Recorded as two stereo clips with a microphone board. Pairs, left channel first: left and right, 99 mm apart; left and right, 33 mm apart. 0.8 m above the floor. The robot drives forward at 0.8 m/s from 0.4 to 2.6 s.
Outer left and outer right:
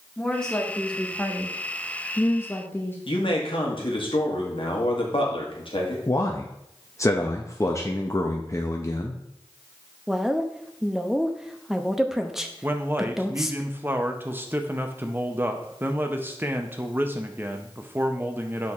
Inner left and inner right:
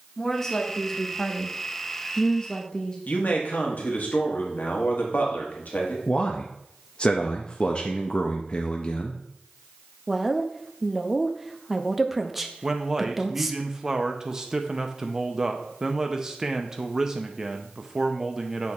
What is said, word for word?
Morgues like these we putty. Rooms like these. You may come to the storeroom now, or the butler can tell you. Why? Said I, flushing and growing pale again. Well, no, I won't approach. When light, knead in flour till stiff enough to mold up. Then let it stand till risen again, before molding it up.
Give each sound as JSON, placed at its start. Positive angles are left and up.
{"t": 0.2, "sound": "a woman speaking", "side_deg": 10, "distance_m": 1.5}
{"t": 3.1, "sound": "a man speaking", "side_deg": 60, "distance_m": 1.3}
{"t": 6.1, "sound": "a man speaking", "side_deg": 30, "distance_m": 0.6}
{"t": 10.1, "sound": "a woman speaking", "side_deg": -5, "distance_m": 0.6}
{"t": 12.6, "sound": "a man speaking", "side_deg": -20, "distance_m": 0.5}